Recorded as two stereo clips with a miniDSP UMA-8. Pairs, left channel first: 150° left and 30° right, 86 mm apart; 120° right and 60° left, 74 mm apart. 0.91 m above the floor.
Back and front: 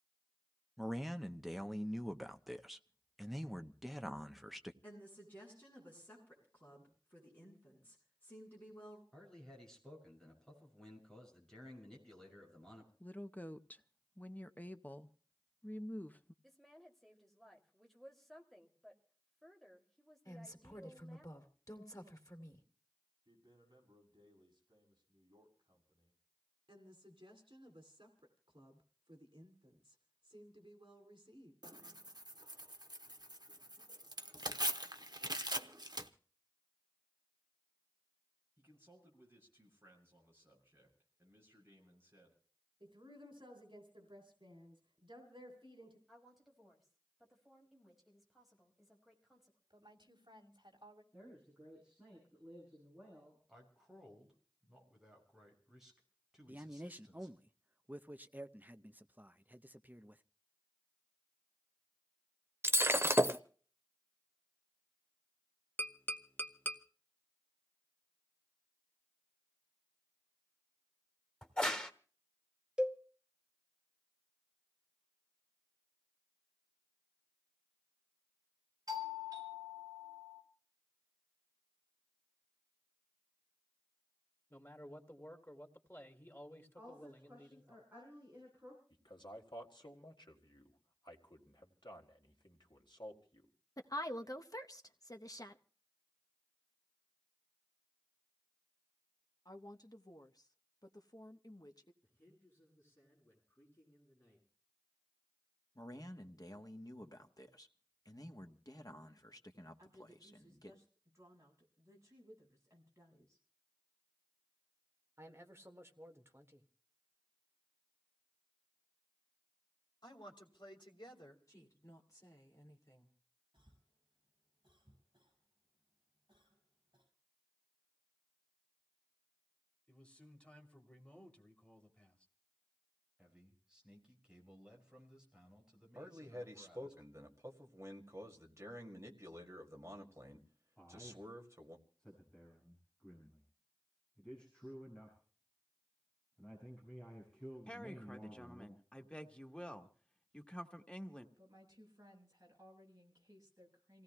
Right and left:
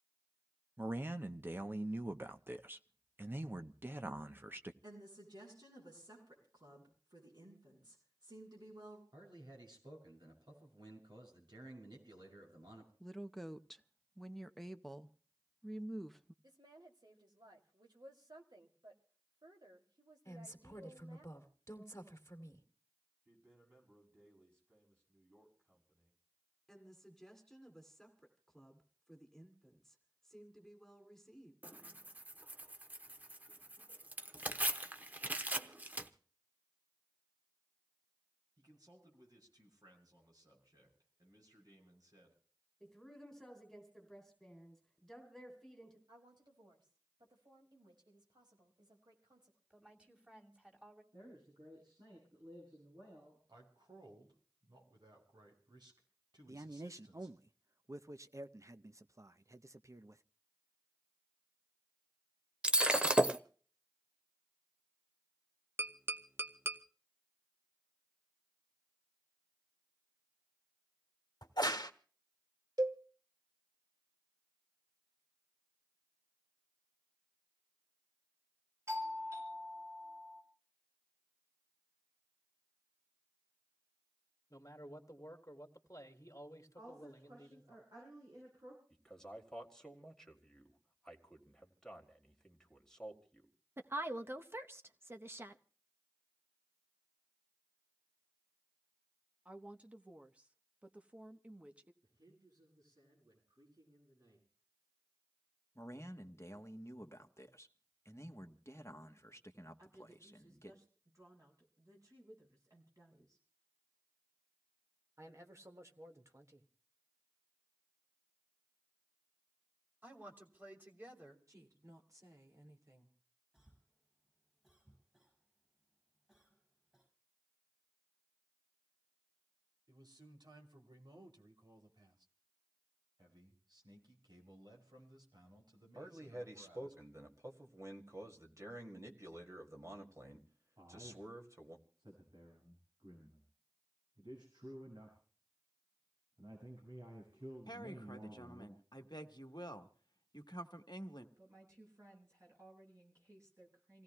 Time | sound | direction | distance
0.8 | a man speaking | 55° left | 0.7 m
4.8 | a woman speaking | 80° left | 9 m
9.1 | a man speaking | 65° left | 6 m
13.0 | a woman speaking | 165° left | 0.6 m
16.4 | a woman speaking | 60° left | 2.5 m
20.2 | a woman speaking | 170° right | 2.5 m
23.2 | a man speaking | 5° left | 6 m
26.7 | a woman speaking | 35° right | 2.5 m
31.6 | tearing paper | 5° right | 0.9 m
38.6 | a man speaking | 30° left | 6.5 m
42.8 | a woman speaking | 25° right | 3 m
46.1 | a woman speaking | 55° left | 5 m
49.7 | a woman speaking | 10° right | 3 m
51.1 | a man speaking | 50° left | 8.5 m
53.5 | a man speaking | 55° left | 5.5 m
56.5 | a man speaking | 35° left | 0.6 m
62.6 | breaking glass | straight ahead | 0.7 m
65.8 | tapping | 95° left | 0.9 m
71.4 | a crack | 135° right | 1.3 m
72.8 | a cowbell | 45° left | 0.8 m
78.9 | a doorbell | 10° left | 4 m
84.5 | a man speaking | 155° right | 1.8 m
86.8 | a woman speaking | 35° left | 8.5 m
88.9 | a man speaking | 160° left | 2 m
93.8 | a woman speaking | 115° left | 0.8 m
99.5 | a woman speaking | 130° left | 0.9 m
102.0 | a man speaking | 85° left | 9.5 m
105.8 | a man speaking | 170° right | 1.1 m
109.8 | a woman speaking | 20° left | 7 m
115.2 | a man speaking | 25° left | 1.5 m
120.0 | a man speaking | 125° left | 3 m
121.5 | a woman speaking | 100° left | 2.5 m
123.5 | a cough | 10° right | 5.5 m
129.9 | a man speaking | 70° left | 2.5 m
133.2 | a man speaking | 50° left | 5 m
135.9 | a man speaking | 20° left | 2 m
140.8 | a man speaking | 70° left | 6.5 m
147.7 | a woman speaking | 135° right | 1.2 m
151.4 | a woman speaking | 15° left | 7.5 m